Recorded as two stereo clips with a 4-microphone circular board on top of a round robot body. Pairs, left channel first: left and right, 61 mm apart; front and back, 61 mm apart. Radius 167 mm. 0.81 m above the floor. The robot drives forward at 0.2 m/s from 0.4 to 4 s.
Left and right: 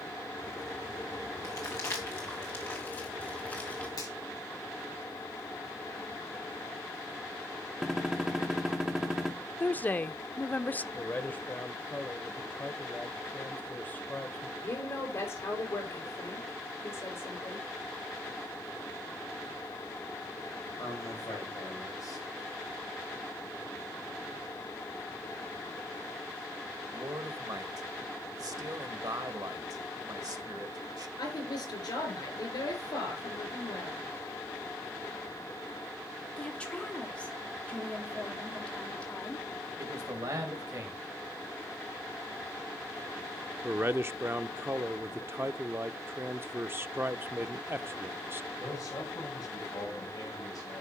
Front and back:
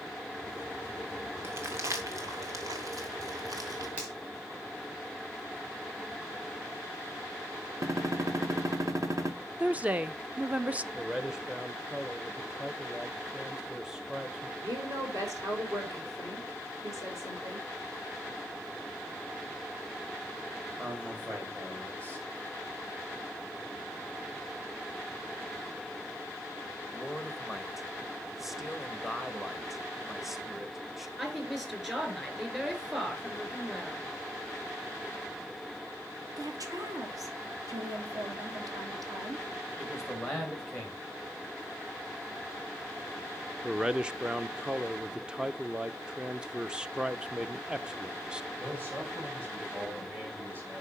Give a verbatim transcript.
Thursday, November sixth. The reddish brown color with the carpet like transverse stripes. You know that's how to work it for me. He said something. I'm no fight violence. Lord of might, still in thy light, my spirit. I think Mister John Knightley very far from looking well. They have trials. Can we unfold them from time to time? It was the land of Cain. The reddish-brown color with the tiger-like transverse stripes made an excellent display. No sufferings befall him.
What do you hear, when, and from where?
1.4 s crumpling: 135° left, 0.5 m; by 3.9 s 160° left, 0.9 m
4.0 s a finger snap: 110° left, 6 m
7.8 s a gunshot: 170° right, 1.2 m
9.6 s a woman speaking: 130° left, 0.7 m
10.9 s a man speaking: 110° left, 1.1 m
14.6 s a woman speaking: 140° left, 4.5 m
20.8 s a man speaking: 125° left, 6.5 m
26.9 s a man speaking: 95° right, 1.3 m
31.2 s a woman speaking: 100° left, 4 m
36.4 s a woman speaking: 165° left, 2.5 m
39.8 s a man speaking: 95° right, 2 m
43.6 s a man speaking: 110° right, 0.6 m
48.6 s a man speaking: 120° left, 6.5 m